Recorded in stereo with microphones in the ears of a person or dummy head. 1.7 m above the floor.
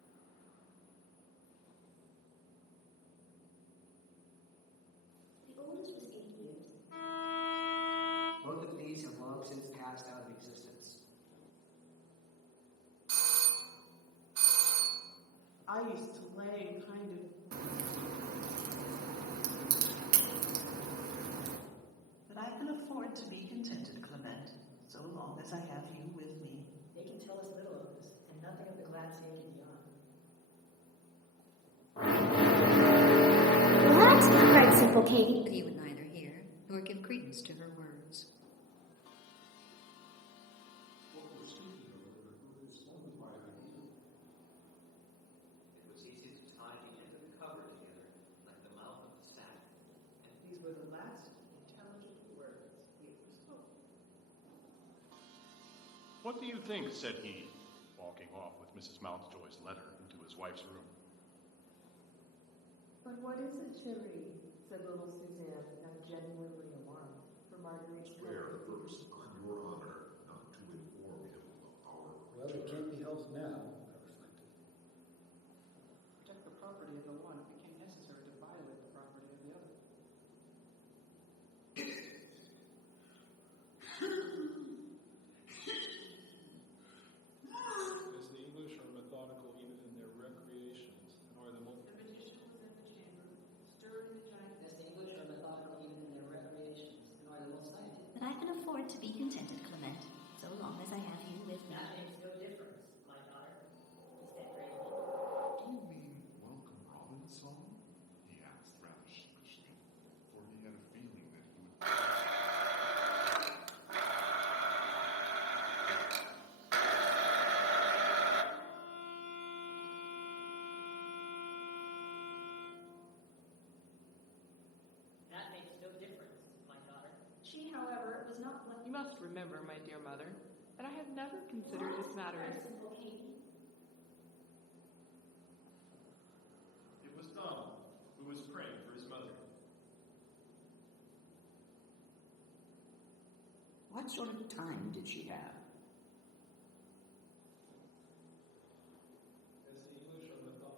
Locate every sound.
5.5 s a woman speaking: 75° left (ahead or behind), 1.6 m; by 6.7 s 70° left (ahead or behind), 2.5 m
6.9 s a violin: 45° left (ahead or behind), 0.6 m
8.4 s a man speaking: 5° left (ahead or behind), 1.6 m
13.1 s a doorbell: 75° right (ahead or behind), 1.2 m
15.7 s a woman speaking: 65° left (ahead or behind), 1.3 m
17.5 s a crack: 50° right (ahead or behind), 0.6 m
22.3 s a woman speaking: 20° left (ahead or behind), 1.2 m
26.9 s a man speaking: 75° left (ahead or behind), 2.5 m
32.0 s a drill: 25° left (ahead or behind), 1.9 m
33.8 s a woman speaking: 20° right (ahead or behind), 0.8 m
35.5 s a woman speaking: 50° left (ahead or behind), 0.7 m
41.1 s a man speaking: 15° left (ahead or behind), 3 m
45.8 s a man speaking: 80° left, 2.5 m
50.4 s a woman speaking: 55° right (ahead or behind), 1.0 m
56.2 s a man speaking: 5° right (ahead or behind), 0.6 m
63.0 s a woman speaking: 20° left (ahead or behind), 0.9 m
68.0 s a man speaking: 70° right (ahead or behind), 1.6 m
72.3 s a man speaking: centre (ahead or behind), 1.8 m
76.2 s a man speaking: 35° right (ahead or behind), 0.8 m
81.8 s a gasp: 65° left (ahead or behind), 1.3 m
88.1 s a man speaking: centre (ahead or behind), 0.9 m
91.8 s a woman speaking: 65° left (ahead or behind), 2.5 m
94.6 s a man speaking: 75° left (ahead or behind), 2.5 m
98.2 s a woman speaking: 60° left (ahead or behind), 0.7 m
101.7 s a woman speaking: 40° left (ahead or behind), 3.5 m
104.0 s a whoosh: 5° right (ahead or behind), 1.7 m
105.6 s a man speaking: 60° left (ahead or behind), 0.8 m
111.8 s a blender: 70° right (ahead or behind), 0.6 m
118.5 s a violin: 60° left (ahead or behind), 1.7 m
125.3 s a woman speaking: 40° left (ahead or behind), 1.6 m
127.4 s a woman speaking: 65° left (ahead or behind), 1.3 m
128.8 s a woman speaking: 5° left (ahead or behind), 0.6 m
131.6 s a woman speaking: 80° left, 2.5 m
137.0 s a man speaking: 55° left (ahead or behind), 1.7 m
143.9 s a man speaking: 15° left (ahead or behind), 1.0 m
149.6 s a man speaking: 65° left (ahead or behind), 3 m